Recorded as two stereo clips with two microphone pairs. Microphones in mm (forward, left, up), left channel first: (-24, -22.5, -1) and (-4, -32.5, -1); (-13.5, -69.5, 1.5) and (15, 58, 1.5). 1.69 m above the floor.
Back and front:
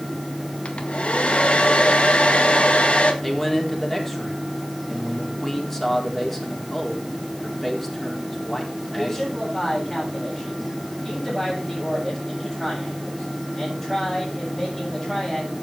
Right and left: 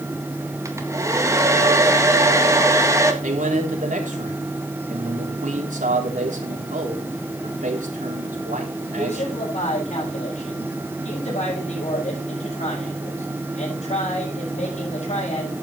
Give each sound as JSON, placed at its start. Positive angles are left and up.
{"t": 0.7, "sound": "a hair dryer", "azimuth_deg": 145, "distance_m": 1.8}
{"t": 3.2, "sound": "a man speaking", "azimuth_deg": 85, "distance_m": 4.0}
{"t": 8.9, "sound": "a man speaking", "azimuth_deg": -130, "distance_m": 8.5}